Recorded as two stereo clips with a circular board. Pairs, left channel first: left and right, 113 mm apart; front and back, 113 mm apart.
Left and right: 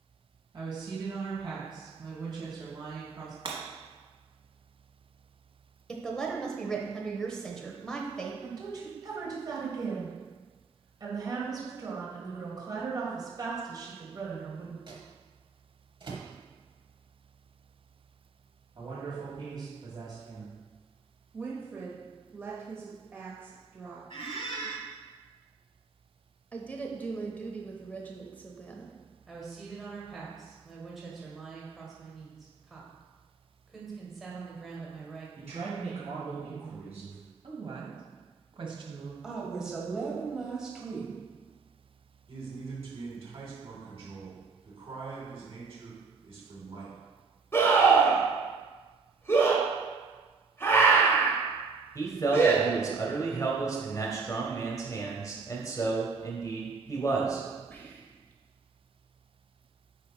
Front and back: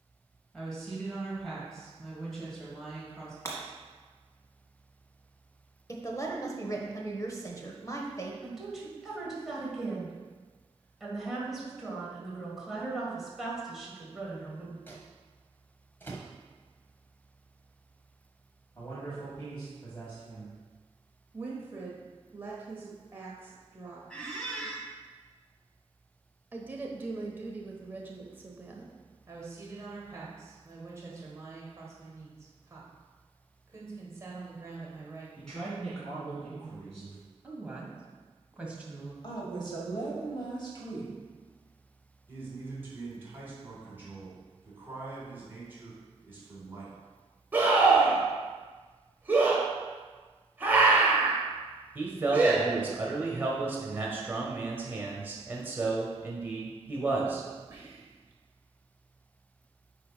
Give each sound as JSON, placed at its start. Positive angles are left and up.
{"t": 0.5, "sound": "a woman speaking", "azimuth_deg": -85, "distance_m": 1.9}
{"t": 3.5, "sound": "breaking glass", "azimuth_deg": -60, "distance_m": 1.4}
{"t": 5.9, "sound": "a woman speaking", "azimuth_deg": 10, "distance_m": 1.0}
{"t": 8.4, "sound": "a woman speaking", "azimuth_deg": -95, "distance_m": 1.7}
{"t": 14.9, "sound": "a microwave", "azimuth_deg": -65, "distance_m": 1.1}
{"t": 18.8, "sound": "a man speaking", "azimuth_deg": -65, "distance_m": 1.8}
{"t": 21.3, "sound": "a woman speaking", "azimuth_deg": -135, "distance_m": 1.0}
{"t": 24.1, "sound": "a squeak", "azimuth_deg": 80, "distance_m": 1.2}
{"t": 26.5, "sound": "a woman speaking", "azimuth_deg": 140, "distance_m": 0.9}
{"t": 29.3, "sound": "a woman speaking", "azimuth_deg": -175, "distance_m": 1.6}
{"t": 35.4, "sound": "a man speaking", "azimuth_deg": -85, "distance_m": 3.0}
{"t": 37.4, "sound": "a woman speaking", "azimuth_deg": -105, "distance_m": 1.5}
{"t": 39.2, "sound": "a woman speaking", "azimuth_deg": -5, "distance_m": 1.6}
{"t": 42.3, "sound": "a man speaking", "azimuth_deg": -110, "distance_m": 3.0}
{"t": 47.5, "sound": "a scream", "azimuth_deg": 125, "distance_m": 1.6}
{"t": 52.0, "sound": "a man speaking", "azimuth_deg": 120, "distance_m": 1.4}
{"t": 57.7, "sound": "whispering", "azimuth_deg": 140, "distance_m": 1.0}